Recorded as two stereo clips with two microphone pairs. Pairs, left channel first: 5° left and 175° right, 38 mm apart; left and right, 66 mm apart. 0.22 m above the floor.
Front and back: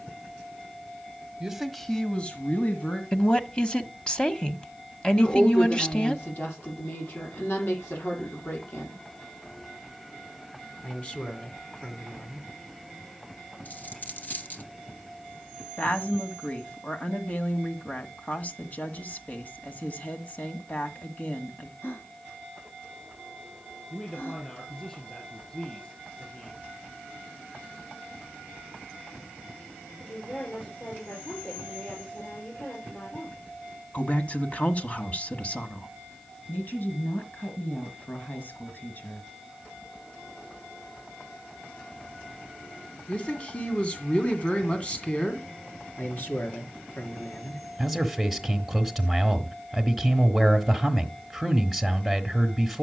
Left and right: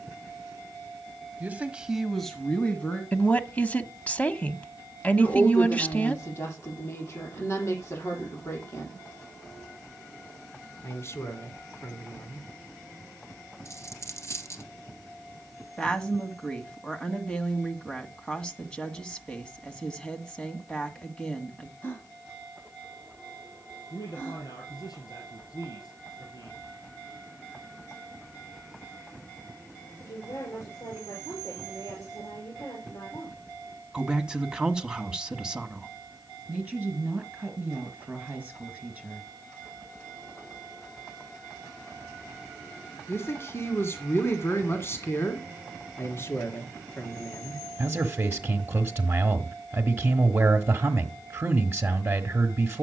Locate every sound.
1.4 s a man speaking: 110° right, 1.4 m; by 3.0 s 25° left, 2 m
3.1 s a woman speaking: 40° left, 1.2 m
5.2 s a woman speaking: 40° left, 8 m
10.8 s a man speaking: 50° left, 2.5 m
13.7 s a dropped coin: 45° left, 1.9 m
15.8 s a woman speaking: 15° left, 2 m
21.8 s a gasp: 30° left, 5.5 m
23.9 s a man speaking: 80° left, 4 m
30.0 s a woman speaking: 50° left, 4.5 m
33.9 s a man speaking: 20° right, 1.4 m
36.5 s a woman speaking: 25° right, 4 m
43.1 s a man speaking: 50° left, 2 m
46.0 s a man speaking: 35° left, 3.5 m
47.8 s a man speaking: 85° right, 1.3 m